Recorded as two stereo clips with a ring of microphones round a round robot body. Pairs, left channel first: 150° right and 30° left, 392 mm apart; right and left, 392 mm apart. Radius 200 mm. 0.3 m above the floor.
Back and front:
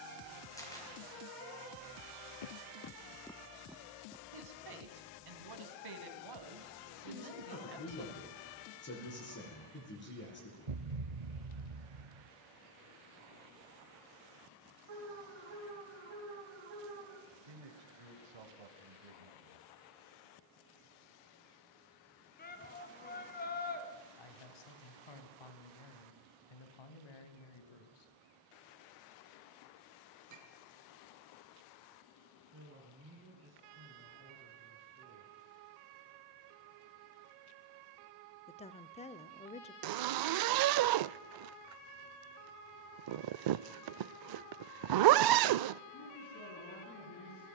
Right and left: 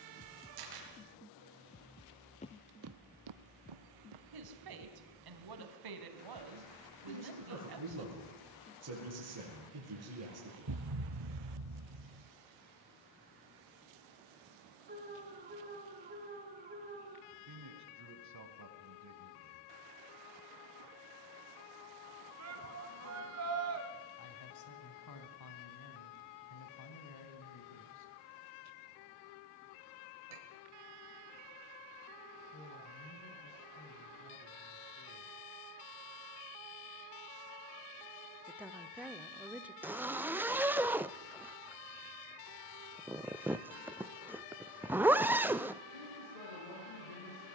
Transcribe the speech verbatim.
His fate, and what a fate it was, would then be oh, absolute. Says Missus Sam, enthusiastically. Phoenix drew itself up indignantly. I have something hard upon you now, and upon the Mary Mary Bruce. You are neither displeased nor the Tarantella original.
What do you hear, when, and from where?
0.6 s a camera shutter: 125° left, 6 m
2.4 s footsteps: 160° right, 0.6 m; by 4.2 s 110° left, 2 m
4.3 s a woman speaking: 60° left, 3.5 m
7.1 s a man speaking: 145° left, 8.5 m
10.7 s a thud: 45° left, 1.3 m
14.9 s an alarm: 20° left, 3.5 m
17.3 s a man speaking: 45° left, 2.5 m
22.4 s a shout: 140° left, 3 m
24.2 s a man speaking: 135° right, 3 m
30.3 s a clink: 80° left, 3 m
32.5 s a man speaking: 30° right, 3 m
38.5 s a woman speaking: 170° left, 0.9 m
39.8 s a zipper: 5° left, 0.5 m
45.9 s a man speaking: 95° right, 7.5 m